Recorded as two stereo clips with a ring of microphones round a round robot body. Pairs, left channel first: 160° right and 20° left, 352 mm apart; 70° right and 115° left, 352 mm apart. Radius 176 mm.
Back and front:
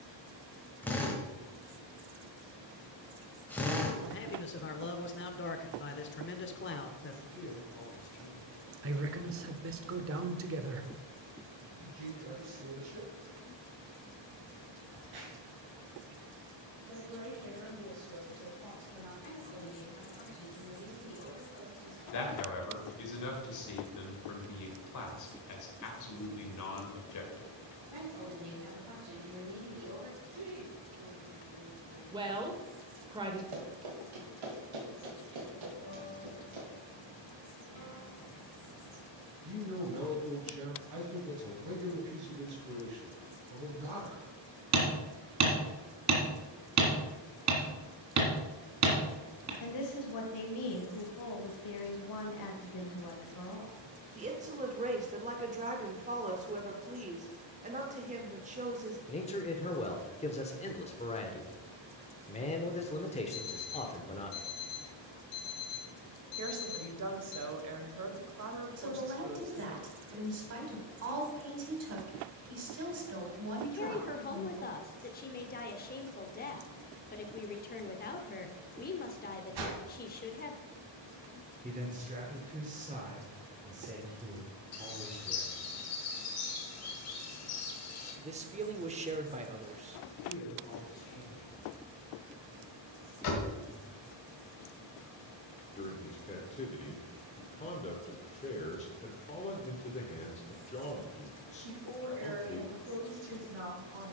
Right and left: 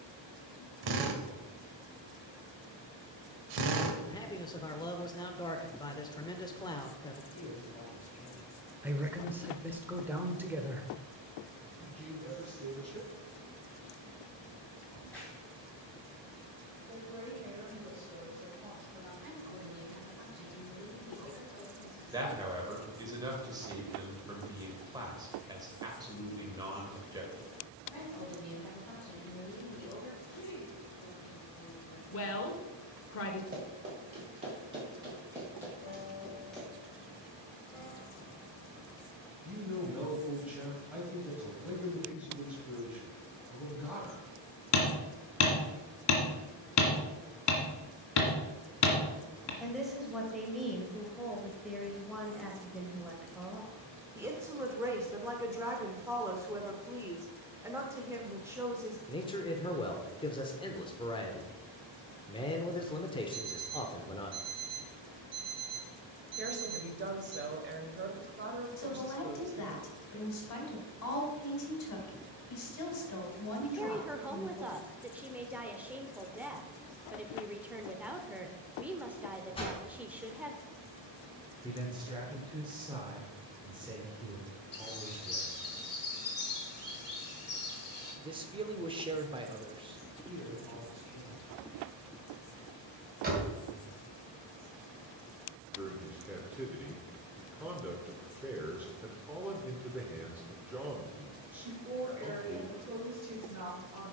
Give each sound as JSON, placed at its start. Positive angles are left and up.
{"t": 0.8, "sound": "a drill", "azimuth_deg": 115, "distance_m": 1.2}
{"t": 4.0, "sound": "a man speaking", "azimuth_deg": -135, "distance_m": 0.9}
{"t": 7.3, "sound": "a man speaking", "azimuth_deg": -135, "distance_m": 2.0}
{"t": 8.8, "sound": "a woman speaking", "azimuth_deg": 30, "distance_m": 0.9}
{"t": 11.7, "sound": "a man speaking", "azimuth_deg": 20, "distance_m": 5.0}
{"t": 14.9, "sound": "a crack", "azimuth_deg": 20, "distance_m": 3.5}
{"t": 16.9, "sound": "a woman speaking", "azimuth_deg": 30, "distance_m": 2.0}
{"t": 19.2, "sound": "a woman speaking", "azimuth_deg": 140, "distance_m": 4.5}
{"t": 22.1, "sound": "a man speaking", "azimuth_deg": -170, "distance_m": 1.9}
{"t": 27.9, "sound": "a woman speaking", "azimuth_deg": 20, "distance_m": 3.5}
{"t": 30.3, "sound": "a woman speaking", "azimuth_deg": -35, "distance_m": 2.0}
{"t": 32.1, "sound": "a woman speaking", "azimuth_deg": -45, "distance_m": 1.4}
{"t": 33.5, "sound": "running footsteps", "azimuth_deg": 45, "distance_m": 4.0}
{"t": 35.8, "sound": "a piano", "azimuth_deg": 15, "distance_m": 5.0}
{"t": 39.4, "sound": "a man speaking", "azimuth_deg": 25, "distance_m": 2.0}
{"t": 44.7, "sound": "hammering", "azimuth_deg": -25, "distance_m": 2.0}
{"t": 49.6, "sound": "a woman speaking", "azimuth_deg": -160, "distance_m": 1.6}
{"t": 54.1, "sound": "a woman speaking", "azimuth_deg": 45, "distance_m": 1.0}
{"t": 59.1, "sound": "a man speaking", "azimuth_deg": -120, "distance_m": 1.0}
{"t": 63.3, "sound": "an alarm clock", "azimuth_deg": 160, "distance_m": 4.0}
{"t": 66.4, "sound": "a woman speaking", "azimuth_deg": 55, "distance_m": 1.5}
{"t": 68.8, "sound": "a woman speaking", "azimuth_deg": -25, "distance_m": 3.0}
{"t": 73.6, "sound": "a woman speaking", "azimuth_deg": -170, "distance_m": 0.9}
{"t": 79.5, "sound": "a whoosh", "azimuth_deg": 5, "distance_m": 2.5}
{"t": 81.6, "sound": "a man speaking", "azimuth_deg": 55, "distance_m": 1.3}
{"t": 84.7, "sound": "a bird", "azimuth_deg": -120, "distance_m": 2.0}
{"t": 88.2, "sound": "a man speaking", "azimuth_deg": 60, "distance_m": 0.8}
{"t": 90.2, "sound": "a man speaking", "azimuth_deg": 135, "distance_m": 4.0}
{"t": 93.2, "sound": "a door slam", "azimuth_deg": 175, "distance_m": 1.9}
{"t": 95.8, "sound": "a man speaking", "azimuth_deg": -170, "distance_m": 1.1}
{"t": 101.6, "sound": "a woman speaking", "azimuth_deg": 35, "distance_m": 4.5}